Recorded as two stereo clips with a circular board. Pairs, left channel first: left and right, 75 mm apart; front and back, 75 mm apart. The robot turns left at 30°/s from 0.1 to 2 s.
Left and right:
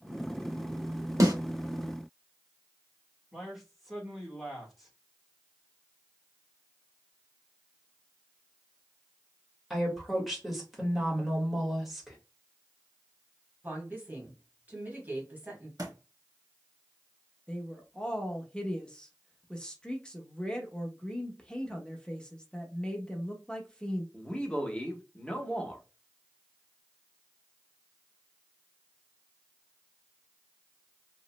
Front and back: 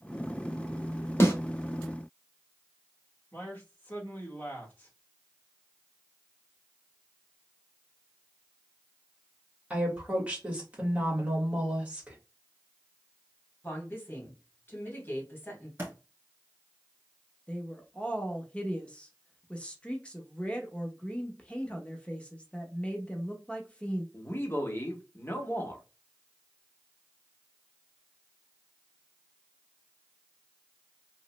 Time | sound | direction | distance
1.2 | a snare drum | 50° right | 0.9 m
3.3 | a man speaking | 5° right | 1.2 m
9.7 | a woman speaking | 175° right | 1.3 m
13.6 | a woman speaking | 40° right | 1.5 m
15.8 | a thud | 125° right | 1.3 m
17.5 | a woman speaking | 40° left | 0.7 m
24.1 | a man speaking | 25° left | 0.8 m